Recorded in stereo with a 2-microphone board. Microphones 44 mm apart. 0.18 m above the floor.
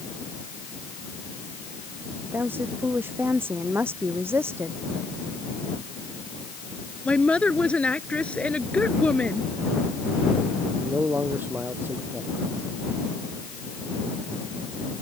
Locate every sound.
2.2 s a woman speaking: 55° right (ahead or behind); by 4.8 s 70° right (ahead or behind)
7.0 s a woman speaking: 30° left (ahead or behind)
10.8 s a man speaking: 55° right (ahead or behind)